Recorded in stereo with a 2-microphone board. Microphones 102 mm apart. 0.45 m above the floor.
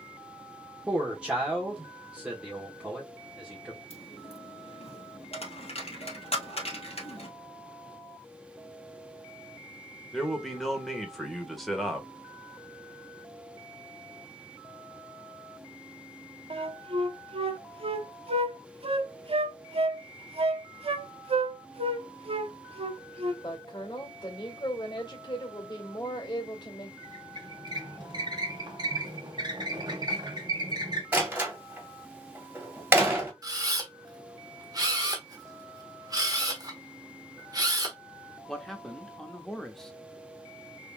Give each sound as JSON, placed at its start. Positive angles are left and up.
{"t": 0.9, "sound": "a man speaking", "side_deg": -10, "distance_m": 1.4}
{"t": 3.9, "sound": "a dropped coin", "side_deg": 70, "distance_m": 1.5}
{"t": 10.1, "sound": "a man speaking", "side_deg": 0, "distance_m": 1.3}
{"t": 16.5, "sound": "a flute", "side_deg": -65, "distance_m": 0.6}
{"t": 23.4, "sound": "a woman speaking", "side_deg": 40, "distance_m": 2.0}
{"t": 27.0, "sound": "a squeak", "side_deg": -45, "distance_m": 1.3}
{"t": 31.1, "sound": "a door slam", "side_deg": -20, "distance_m": 2.0}
{"t": 33.4, "sound": "a camera shutter", "side_deg": -35, "distance_m": 1.0}
{"t": 38.5, "sound": "a man speaking", "side_deg": 5, "distance_m": 0.7}